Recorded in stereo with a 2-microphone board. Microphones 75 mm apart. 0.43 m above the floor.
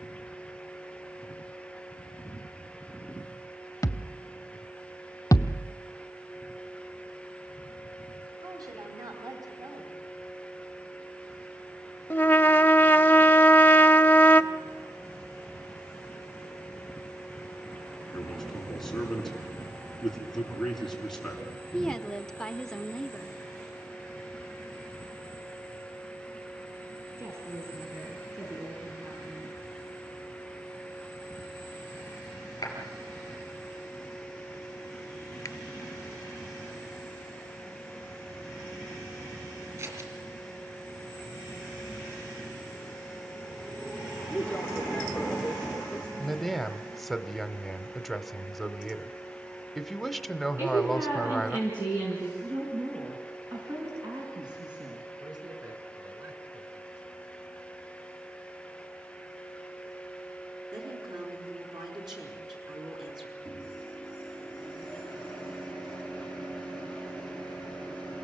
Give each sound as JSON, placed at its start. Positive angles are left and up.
{"t": 3.8, "sound": "a thud", "side_deg": 45, "distance_m": 0.7}
{"t": 5.3, "sound": "a thud", "side_deg": 45, "distance_m": 0.8}
{"t": 8.4, "sound": "a woman speaking", "side_deg": -60, "distance_m": 2.5}
{"t": 12.1, "sound": "a trumpet", "side_deg": 25, "distance_m": 0.6}
{"t": 18.1, "sound": "a man speaking", "side_deg": 5, "distance_m": 6.0}
{"t": 21.7, "sound": "a woman speaking", "side_deg": 10, "distance_m": 0.8}
{"t": 27.2, "sound": "a woman speaking", "side_deg": -40, "distance_m": 3.5}
{"t": 32.6, "sound": "a clap", "side_deg": 50, "distance_m": 4.0}
{"t": 35.5, "sound": "a finger snap", "side_deg": 45, "distance_m": 0.7}
{"t": 39.8, "sound": "scissors", "side_deg": -40, "distance_m": 4.5}
{"t": 44.3, "sound": "a woman speaking", "side_deg": 15, "distance_m": 1.3}
{"t": 46.2, "sound": "a man speaking", "side_deg": 0, "distance_m": 0.9}
{"t": 50.6, "sound": "a woman speaking", "side_deg": -30, "distance_m": 5.5}
{"t": 52.4, "sound": "a woman speaking", "side_deg": -65, "distance_m": 4.0}
{"t": 55.2, "sound": "a man speaking", "side_deg": -60, "distance_m": 4.0}
{"t": 60.7, "sound": "a woman speaking", "side_deg": -70, "distance_m": 5.0}
{"t": 63.5, "sound": "a microwave", "side_deg": -80, "distance_m": 7.5}